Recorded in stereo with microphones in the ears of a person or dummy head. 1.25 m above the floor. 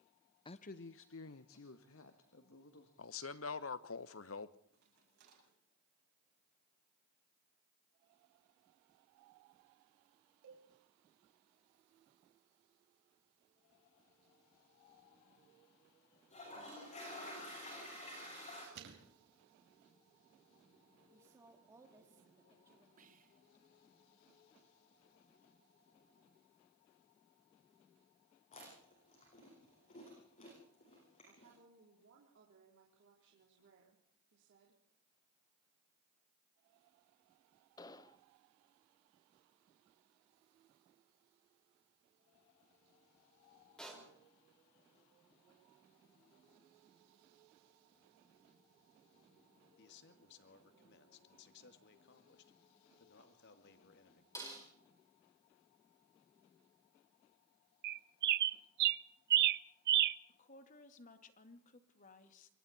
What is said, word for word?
After the experience you have had of the little... I'll send out our call for help. We saw all this in the picture with me. Is rare, he said. The ascent was, however, commenced and successfully accomplished, but not without labor and a quarter as much uncooked rice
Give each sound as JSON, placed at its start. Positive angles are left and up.
{"t": 0.5, "sound": "a man speaking", "side_deg": 20, "distance_m": 0.5}
{"t": 3.0, "sound": "a man speaking", "side_deg": 65, "distance_m": 1.0}
{"t": 4.7, "sound": "a crack", "side_deg": -55, "distance_m": 8.0}
{"t": 10.4, "sound": "a cowbell", "side_deg": -65, "distance_m": 4.5}
{"t": 16.3, "sound": "a toilet flushing", "side_deg": 35, "distance_m": 8.0}
{"t": 18.8, "sound": "a thud", "side_deg": -70, "distance_m": 3.5}
{"t": 21.1, "sound": "a woman speaking", "side_deg": -15, "distance_m": 1.9}
{"t": 23.0, "sound": "whispering", "side_deg": -40, "distance_m": 1.5}
{"t": 28.5, "sound": "chewing", "side_deg": 35, "distance_m": 7.5}
{"t": 31.3, "sound": "a woman speaking", "side_deg": -65, "distance_m": 3.5}
{"t": 37.8, "sound": "an explosion", "side_deg": 20, "distance_m": 0.6}
{"t": 43.8, "sound": "a pop", "side_deg": 5, "distance_m": 6.0}
{"t": 49.8, "sound": "a man speaking", "side_deg": 65, "distance_m": 2.0}
{"t": 54.4, "sound": "a snare drum", "side_deg": 15, "distance_m": 4.5}
{"t": 57.8, "sound": "a bird", "side_deg": -60, "distance_m": 0.7}
{"t": 60.3, "sound": "a woman speaking", "side_deg": 45, "distance_m": 2.0}